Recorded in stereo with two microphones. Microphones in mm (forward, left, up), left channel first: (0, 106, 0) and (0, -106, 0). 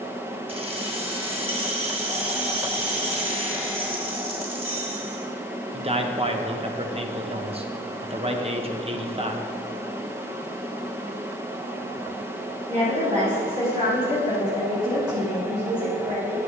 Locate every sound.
0.5 s keys jangling: 25° right (ahead or behind), 1.9 m
5.7 s a man speaking: 25° right (ahead or behind), 0.9 m
12.7 s a woman speaking: 30° right (ahead or behind), 4 m